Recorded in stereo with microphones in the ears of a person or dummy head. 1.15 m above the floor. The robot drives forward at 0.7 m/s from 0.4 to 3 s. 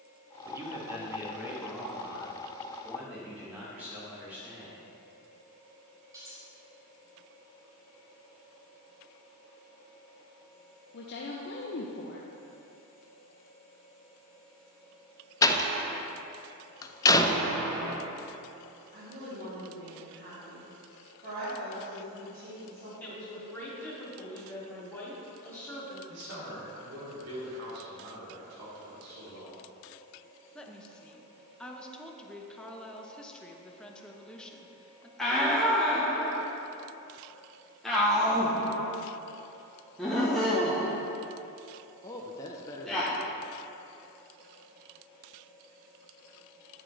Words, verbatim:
You have done me a great wrong, one that you do not yourself understand. Which I don't blame you for. I really wanted to make you happy. For I thought you were going to take me It was with great difficulty that my wife, a servant. This summer, I'm going to build a house with Mother I talked about so long. Let me see. I was told to read Carlyle's History of the French Revolution. Ah! Ow! Oh, but that is better than nothing.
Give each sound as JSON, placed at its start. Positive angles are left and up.
{"t": 0.5, "sound": "a man speaking", "side_deg": -15, "distance_m": 1.0}
{"t": 6.1, "sound": "cutlery clinking", "side_deg": -15, "distance_m": 3.0}
{"t": 10.9, "sound": "a woman speaking", "side_deg": 55, "distance_m": 0.7}
{"t": 15.4, "sound": "a door slam", "side_deg": 20, "distance_m": 0.6}
{"t": 18.9, "sound": "a woman speaking", "side_deg": -45, "distance_m": 3.0}
{"t": 23.0, "sound": "a woman speaking", "side_deg": 10, "distance_m": 2.5}
{"t": 26.1, "sound": "a man speaking", "side_deg": -85, "distance_m": 3.0}
{"t": 30.6, "sound": "a woman speaking", "side_deg": 10, "distance_m": 0.9}
{"t": 35.2, "sound": "a shout", "side_deg": 5, "distance_m": 0.9}
{"t": 42.0, "sound": "a man speaking", "side_deg": 20, "distance_m": 0.7}